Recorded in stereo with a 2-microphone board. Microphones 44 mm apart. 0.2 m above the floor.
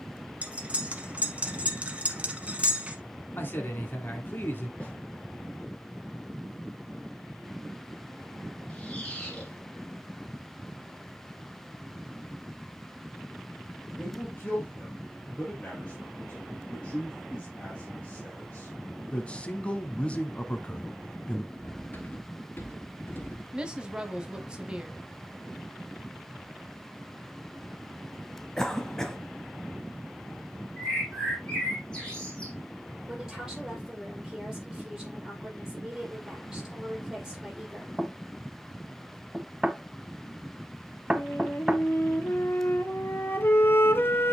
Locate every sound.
0.4 s cutlery clinking: 30° right (ahead or behind), 1.0 m
3.4 s a man speaking: 50° left (ahead or behind), 2 m
4.8 s a snare drum: 25° left (ahead or behind), 4.5 m
8.7 s a squeak: 15° left (ahead or behind), 3.5 m
14.0 s a man speaking: 20° left (ahead or behind), 3 m
19.1 s a man speaking: 25° left (ahead or behind), 1.2 m
21.5 s cutlery clinking: 45° left (ahead or behind), 2 m
23.5 s a woman speaking: 20° right (ahead or behind), 1.1 m
28.6 s a cough: 10° left (ahead or behind), 1.0 m
30.8 s a bird: 20° left (ahead or behind), 4 m
33.1 s a woman speaking: 10° right (ahead or behind), 6 m
38.0 s knocking: 15° right (ahead or behind), 0.8 m
41.2 s a flute: 55° left (ahead or behind), 0.8 m